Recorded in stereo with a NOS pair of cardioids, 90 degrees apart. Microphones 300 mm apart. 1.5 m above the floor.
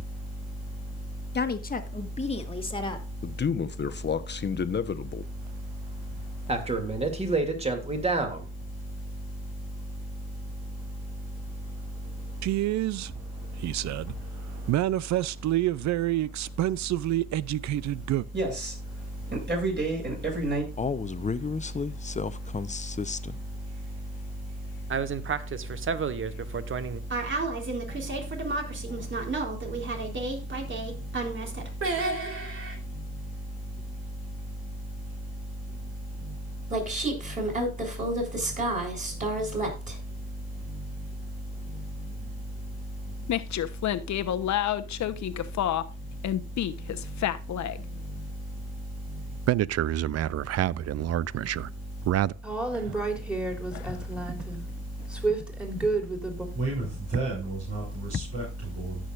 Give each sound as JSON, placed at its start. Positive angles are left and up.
{"t": 1.4, "sound": "a woman speaking", "azimuth_deg": 35, "distance_m": 1.3}
{"t": 3.2, "sound": "a man speaking", "azimuth_deg": 35, "distance_m": 1.0}
{"t": 6.5, "sound": "a man speaking", "azimuth_deg": -20, "distance_m": 2.5}
{"t": 12.4, "sound": "a man speaking", "azimuth_deg": -70, "distance_m": 0.5}
{"t": 18.3, "sound": "a man speaking", "azimuth_deg": -35, "distance_m": 8.0}
{"t": 20.8, "sound": "a man speaking", "azimuth_deg": 25, "distance_m": 0.8}
{"t": 24.9, "sound": "a man speaking", "azimuth_deg": -45, "distance_m": 1.2}
{"t": 27.1, "sound": "a woman speaking", "azimuth_deg": -40, "distance_m": 4.0}
{"t": 31.8, "sound": "singing", "azimuth_deg": -45, "distance_m": 3.5}
{"t": 36.7, "sound": "a woman speaking", "azimuth_deg": -25, "distance_m": 6.5}
{"t": 43.3, "sound": "a woman speaking", "azimuth_deg": 70, "distance_m": 1.0}
{"t": 49.5, "sound": "a man speaking", "azimuth_deg": -55, "distance_m": 0.5}
{"t": 52.4, "sound": "a woman speaking", "azimuth_deg": -5, "distance_m": 3.5}
{"t": 56.5, "sound": "a man speaking", "azimuth_deg": -55, "distance_m": 6.0}